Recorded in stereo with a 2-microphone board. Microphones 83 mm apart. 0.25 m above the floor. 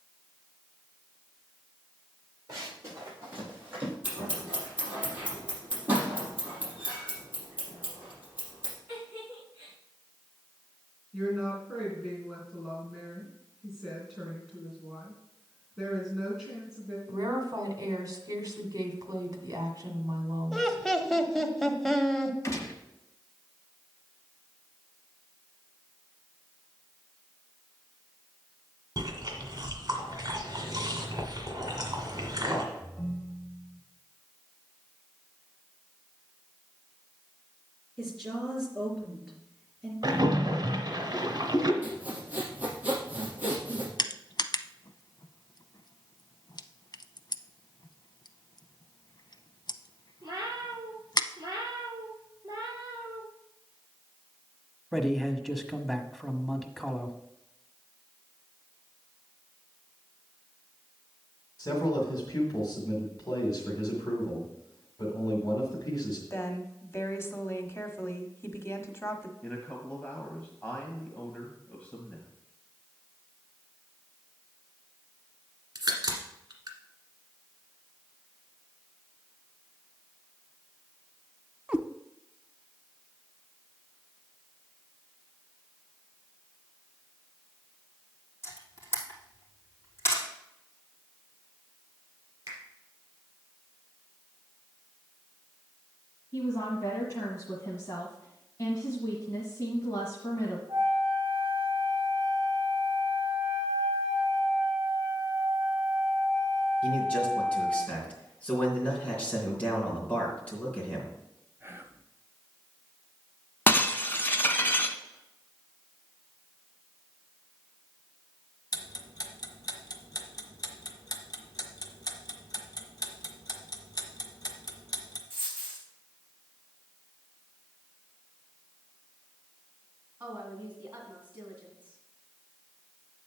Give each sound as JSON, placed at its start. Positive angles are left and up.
{"t": 2.5, "sound": "running footsteps", "side_deg": -40, "distance_m": 5.0}
{"t": 4.0, "sound": "scissors", "side_deg": -25, "distance_m": 5.5}
{"t": 8.9, "sound": "a giggle", "side_deg": -30, "distance_m": 5.5}
{"t": 11.1, "sound": "a woman speaking", "side_deg": -5, "distance_m": 3.0}
{"t": 17.1, "sound": "a woman speaking", "side_deg": -45, "distance_m": 2.0}
{"t": 20.5, "sound": "laughter", "side_deg": 5, "distance_m": 1.1}
{"t": 22.4, "sound": "a gunshot", "side_deg": 35, "distance_m": 1.5}
{"t": 29.0, "sound": "chewing", "side_deg": -45, "distance_m": 2.0}
{"t": 32.8, "sound": "a ringtone", "side_deg": 10, "distance_m": 0.9}
{"t": 38.0, "sound": "a woman speaking", "side_deg": -5, "distance_m": 3.5}
{"t": 40.0, "sound": "a splash", "side_deg": -50, "distance_m": 1.5}
{"t": 41.8, "sound": "sawing", "side_deg": -20, "distance_m": 3.0}
{"t": 44.0, "sound": "crushing", "side_deg": 55, "distance_m": 0.5}
{"t": 50.2, "sound": "a cat meowing", "side_deg": -40, "distance_m": 3.0}
{"t": 54.9, "sound": "a man speaking", "side_deg": 0, "distance_m": 1.3}
{"t": 61.6, "sound": "a man speaking", "side_deg": 40, "distance_m": 2.0}
{"t": 66.3, "sound": "a woman speaking", "side_deg": 30, "distance_m": 1.3}
{"t": 69.4, "sound": "a man speaking", "side_deg": 15, "distance_m": 1.5}
{"t": 75.8, "sound": "a crack", "side_deg": -45, "distance_m": 1.7}
{"t": 81.7, "sound": "a cat meowing", "side_deg": -10, "distance_m": 0.6}
{"t": 88.4, "sound": "a camera shutter", "side_deg": 30, "distance_m": 3.0}
{"t": 92.5, "sound": "a finger snap", "side_deg": -40, "distance_m": 4.0}
{"t": 96.3, "sound": "a woman speaking", "side_deg": 35, "distance_m": 1.6}
{"t": 100.7, "sound": "a flute", "side_deg": -55, "distance_m": 4.5}
{"t": 106.8, "sound": "a man speaking", "side_deg": 15, "distance_m": 3.5}
{"t": 111.6, "sound": "whispering", "side_deg": -30, "distance_m": 1.0}
{"t": 113.7, "sound": "breaking glass", "side_deg": 25, "distance_m": 0.6}
{"t": 118.7, "sound": "ticking", "side_deg": 50, "distance_m": 1.5}
{"t": 125.3, "sound": "a dropped coin", "side_deg": -30, "distance_m": 5.5}
{"t": 130.2, "sound": "a woman speaking", "side_deg": -20, "distance_m": 2.5}